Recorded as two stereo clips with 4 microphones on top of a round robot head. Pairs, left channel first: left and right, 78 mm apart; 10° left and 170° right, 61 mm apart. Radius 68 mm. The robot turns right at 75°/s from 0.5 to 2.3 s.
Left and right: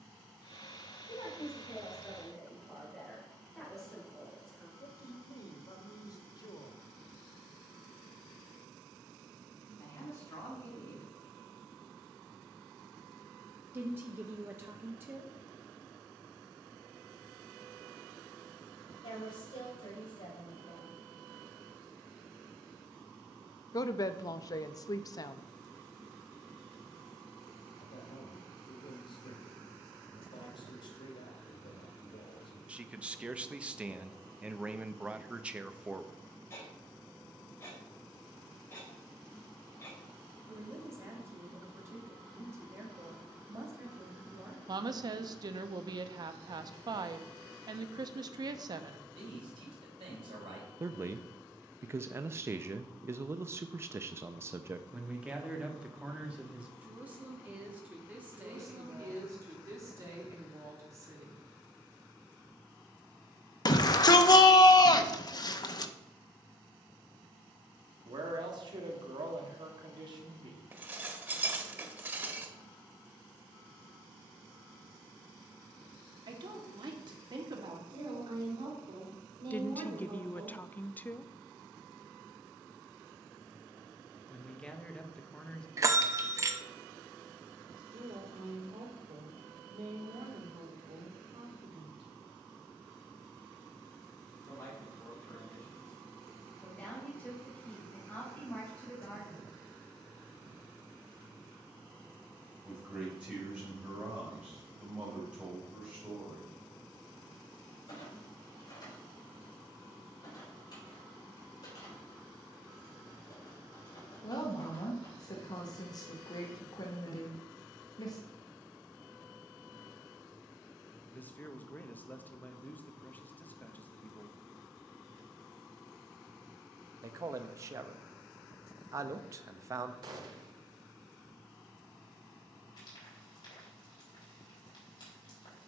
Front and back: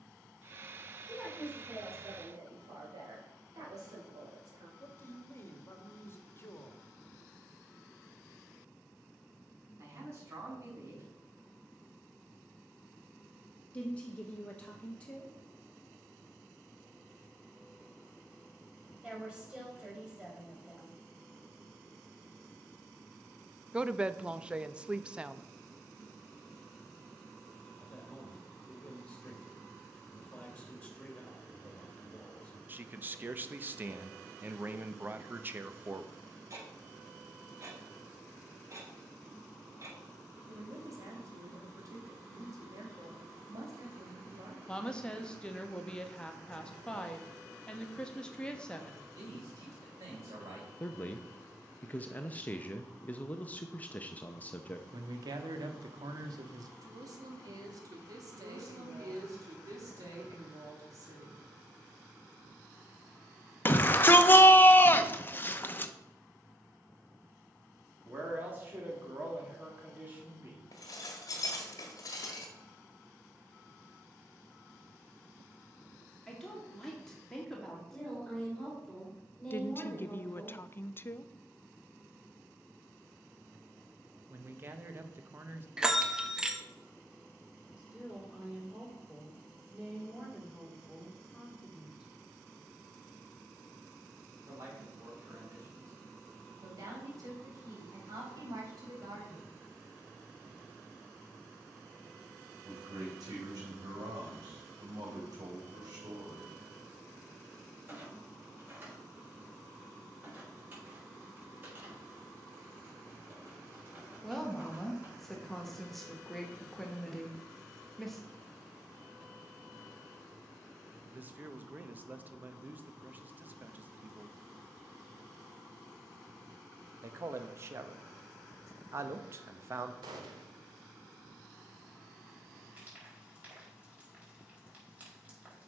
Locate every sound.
1.1 s a woman speaking: 85° left, 4 m; by 4.7 s straight behind, 4 m
4.8 s a man speaking: 60° left, 1.5 m
9.8 s a man speaking: 150° left, 5.5 m
13.7 s a woman speaking: 45° right, 1.0 m
19.0 s a woman speaking: 120° left, 4.5 m
23.7 s a woman speaking: 120° left, 0.6 m
27.8 s a man speaking: 85° left, 3 m
32.7 s a man speaking: 150° right, 0.6 m
36.5 s ticking: 155° left, 5.5 m
40.5 s a woman speaking: 145° right, 2 m
44.7 s a woman speaking: 65° right, 0.9 m
49.1 s a man speaking: 120° right, 3.5 m
50.8 s a man speaking: 45° right, 0.5 m
54.9 s a man speaking: 165° right, 1.3 m
56.8 s a woman speaking: 160° right, 1.9 m
58.3 s a woman speaking: 140° right, 2.5 m
63.6 s a shout: 65° left, 0.8 m
68.0 s a man speaking: 110° right, 2 m
70.7 s dishes clattering: 25° right, 1.4 m
76.3 s a woman speaking: 70° right, 2.0 m
77.9 s a woman speaking: 70° right, 3 m
79.5 s a woman speaking: 35° left, 0.5 m
84.3 s a man speaking: 165° left, 1.1 m
85.8 s a bell: 95° right, 0.8 m
87.8 s a woman speaking: 95° right, 3 m
94.5 s a man speaking: 150° left, 3.5 m
96.6 s a woman speaking: 165° left, 4 m
102.7 s a man speaking: 165° right, 4.5 m
107.9 s a clunk: 135° left, 4.5 m
114.2 s a woman speaking: 100° left, 1.3 m
121.1 s a man speaking: 145° left, 0.9 m
127.0 s a man speaking: 130° right, 0.7 m
130.0 s a gunshot: 140° right, 1.0 m
132.8 s frying: 130° left, 4.5 m